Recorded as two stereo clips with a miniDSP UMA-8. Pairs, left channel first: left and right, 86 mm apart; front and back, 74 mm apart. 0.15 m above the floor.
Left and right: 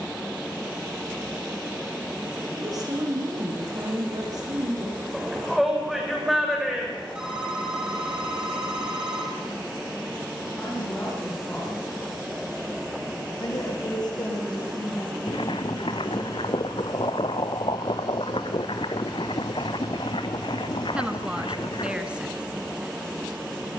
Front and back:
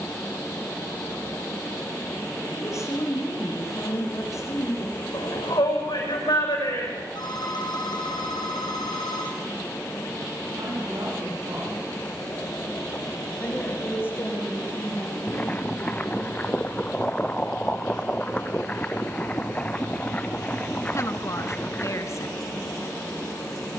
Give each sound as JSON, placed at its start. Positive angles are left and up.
{"t": 2.6, "sound": "a woman speaking", "azimuth_deg": -45, "distance_m": 6.0}
{"t": 5.1, "sound": "a shout", "azimuth_deg": 0, "distance_m": 8.0}
{"t": 7.2, "sound": "a phone ringing", "azimuth_deg": -10, "distance_m": 4.0}
{"t": 10.5, "sound": "a man speaking", "azimuth_deg": 160, "distance_m": 7.5}
{"t": 13.4, "sound": "a woman speaking", "azimuth_deg": 60, "distance_m": 9.5}
{"t": 15.3, "sound": "boiling", "azimuth_deg": 70, "distance_m": 0.8}
{"t": 20.9, "sound": "a woman speaking", "azimuth_deg": -15, "distance_m": 1.5}